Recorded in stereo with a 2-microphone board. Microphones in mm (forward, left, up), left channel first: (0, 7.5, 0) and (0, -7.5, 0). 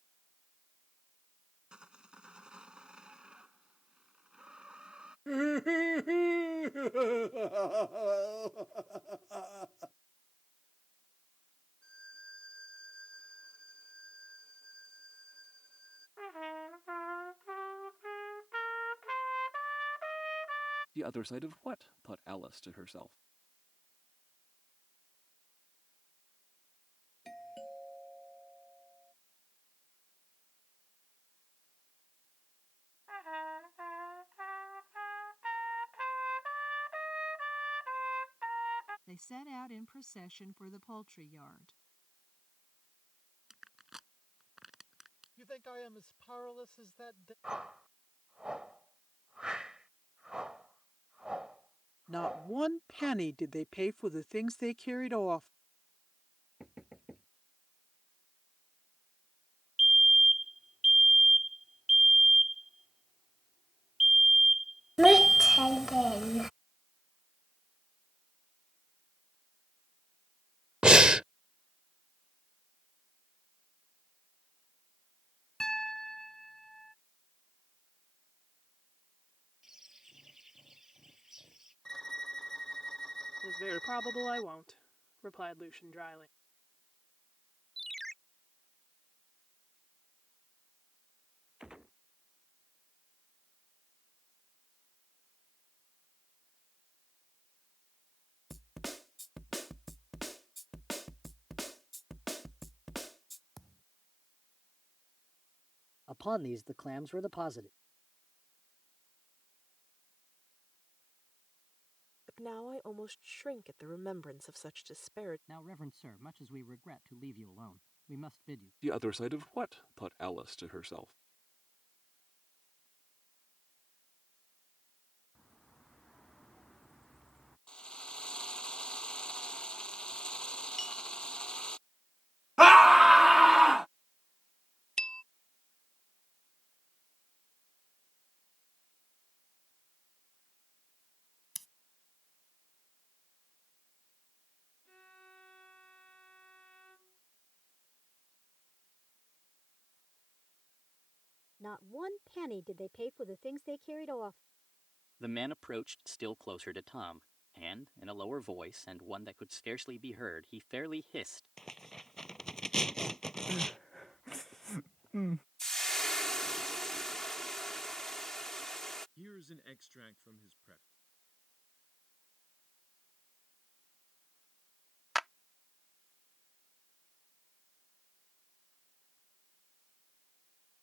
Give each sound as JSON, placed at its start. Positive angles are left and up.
{"t": 1.7, "sound": "sawing", "side_deg": -70}
{"t": 5.3, "sound": "laughter", "side_deg": -10}
{"t": 11.8, "sound": "a violin", "side_deg": 85}
{"t": 16.2, "sound": "a trumpet", "side_deg": -5}
{"t": 20.9, "sound": "a man speaking", "side_deg": -10}
{"t": 27.2, "sound": "a doorbell", "side_deg": 10}
{"t": 33.1, "sound": "a trumpet", "side_deg": -80}
{"t": 39.1, "sound": "a woman speaking", "side_deg": 45}
{"t": 43.5, "sound": "crushing", "side_deg": -20}
{"t": 45.4, "sound": "a man speaking", "side_deg": 65}
{"t": 47.4, "sound": "a whoosh", "side_deg": -60}
{"t": 52.1, "sound": "a woman speaking", "side_deg": 35}
{"t": 56.6, "sound": "knocking", "side_deg": -45}
{"t": 59.8, "sound": "a fire alarm", "side_deg": -20}
{"t": 65.0, "sound": "a child speaking", "side_deg": -25}
{"t": 70.8, "sound": "breathing", "side_deg": -75}
{"t": 75.6, "sound": "a piano", "side_deg": 30}
{"t": 79.6, "sound": "a bird", "side_deg": -35}
{"t": 81.8, "sound": "a violin", "side_deg": 35}
{"t": 83.4, "sound": "a woman speaking", "side_deg": 45}
{"t": 87.8, "sound": "a ringtone", "side_deg": 15}
{"t": 91.6, "sound": "a gunshot", "side_deg": -60}
{"t": 98.5, "sound": "a snare drum", "side_deg": 10}
{"t": 103.6, "sound": "a thud", "side_deg": 10}
{"t": 106.1, "sound": "a man speaking", "side_deg": -15}
{"t": 112.3, "sound": "a woman speaking", "side_deg": -5}
{"t": 115.5, "sound": "a man speaking", "side_deg": -30}
{"t": 118.8, "sound": "a man speaking", "side_deg": -25}
{"t": 125.3, "sound": "a bird", "side_deg": 30}
{"t": 127.7, "sound": "a drill", "side_deg": 75}
{"t": 130.8, "sound": "a bell", "side_deg": 30}
{"t": 132.6, "sound": "a scream", "side_deg": -25}
{"t": 135.0, "sound": "a bell", "side_deg": 50}
{"t": 141.6, "sound": "scissors", "side_deg": 10}
{"t": 144.8, "sound": "a violin", "side_deg": 75}
{"t": 151.6, "sound": "a woman speaking", "side_deg": 25}
{"t": 155.2, "sound": "a man speaking", "side_deg": -35}
{"t": 161.6, "sound": "tearing paper", "side_deg": 35}
{"t": 163.5, "sound": "crying", "side_deg": 25}
{"t": 165.6, "sound": "frying", "side_deg": 40}
{"t": 169.2, "sound": "a man speaking", "side_deg": -20}
{"t": 175.2, "sound": "a clap", "side_deg": 0}